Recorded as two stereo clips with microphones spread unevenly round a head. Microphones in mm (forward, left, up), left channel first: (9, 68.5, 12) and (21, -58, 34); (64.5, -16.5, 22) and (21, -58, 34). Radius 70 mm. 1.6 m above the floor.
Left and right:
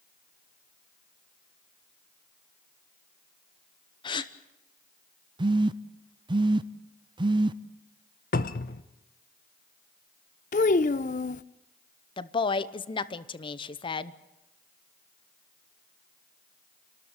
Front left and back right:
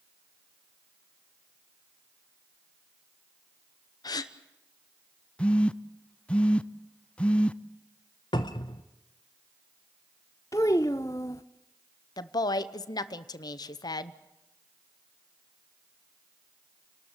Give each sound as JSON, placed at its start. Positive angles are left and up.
{"t": 4.0, "sound": "a gasp", "azimuth_deg": 40, "distance_m": 1.0}
{"t": 5.4, "sound": "a phone buzzing", "azimuth_deg": -30, "distance_m": 0.7}
{"t": 8.3, "sound": "a cupboard door", "azimuth_deg": 80, "distance_m": 0.9}
{"t": 10.5, "sound": "a child speaking", "azimuth_deg": 100, "distance_m": 0.6}
{"t": 12.2, "sound": "a woman speaking", "azimuth_deg": 40, "distance_m": 1.0}